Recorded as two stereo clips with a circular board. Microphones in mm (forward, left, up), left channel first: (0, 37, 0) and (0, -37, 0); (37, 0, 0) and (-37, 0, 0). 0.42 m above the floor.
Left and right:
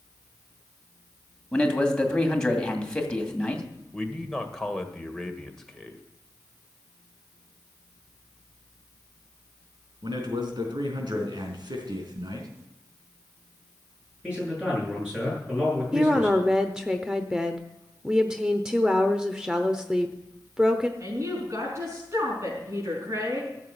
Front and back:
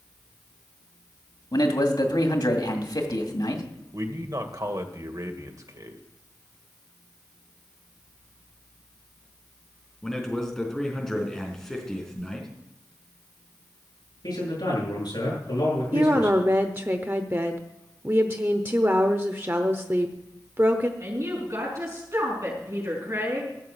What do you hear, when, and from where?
1.5 s a man speaking: 10° left, 2.5 m
3.9 s a man speaking: 175° left, 1.8 m
10.0 s a man speaking: 85° right, 3.5 m
14.2 s a man speaking: 10° right, 7.5 m
15.9 s a woman speaking: 160° right, 0.9 m
21.0 s a woman speaking: 135° right, 5 m